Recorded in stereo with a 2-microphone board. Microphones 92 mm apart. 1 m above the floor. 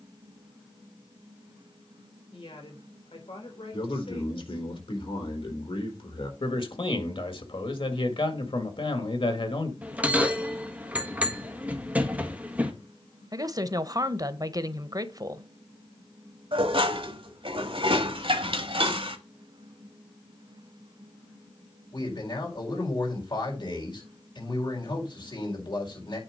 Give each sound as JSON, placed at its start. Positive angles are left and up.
{"t": 2.3, "sound": "a woman speaking", "side_deg": 80, "distance_m": 3.5}
{"t": 3.7, "sound": "a man speaking", "side_deg": 75, "distance_m": 3.5}
{"t": 6.4, "sound": "a man speaking", "side_deg": 70, "distance_m": 1.9}
{"t": 9.8, "sound": "a bell", "side_deg": -15, "distance_m": 1.3}
{"t": 13.3, "sound": "a woman speaking", "side_deg": -40, "distance_m": 0.9}
{"t": 16.5, "sound": "dishes clattering", "side_deg": -75, "distance_m": 1.1}
{"t": 21.9, "sound": "a man speaking", "side_deg": 55, "distance_m": 4.0}